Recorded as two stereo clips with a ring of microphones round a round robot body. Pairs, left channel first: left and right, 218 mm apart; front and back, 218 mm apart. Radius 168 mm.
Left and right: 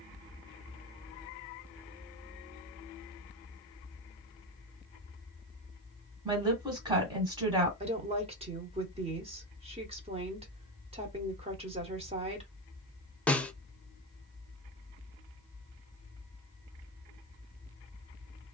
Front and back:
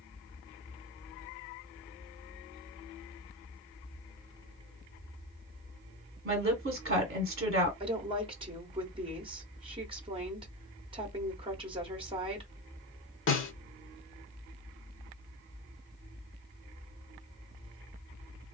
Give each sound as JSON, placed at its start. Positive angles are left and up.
{"t": 6.2, "sound": "a woman speaking", "azimuth_deg": -150, "distance_m": 1.2}
{"t": 7.8, "sound": "a woman speaking", "azimuth_deg": -130, "distance_m": 1.1}
{"t": 13.3, "sound": "a snare drum", "azimuth_deg": 5, "distance_m": 0.9}